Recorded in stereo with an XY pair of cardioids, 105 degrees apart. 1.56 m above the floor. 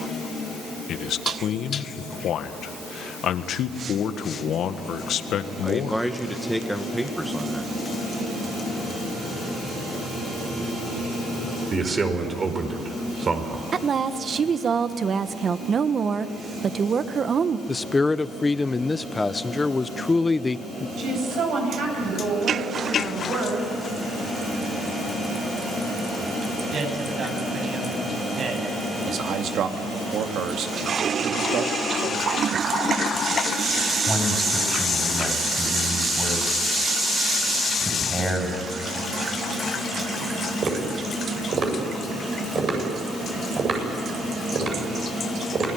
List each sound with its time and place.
0.9 s a man speaking: 65° left, 1.6 m
5.6 s a man speaking: straight ahead, 2.0 m
11.7 s a man speaking: 35° right, 5 m
13.7 s a woman speaking: 45° right, 1.3 m
17.7 s a man speaking: 20° left, 0.9 m
21.0 s a woman speaking: 70° right, 9.5 m
26.7 s a man speaking: 55° right, 9.5 m
29.1 s a man speaking: 70° right, 2.5 m
34.1 s a man speaking: 15° right, 8 m
40.6 s tapping: 50° right, 8.5 m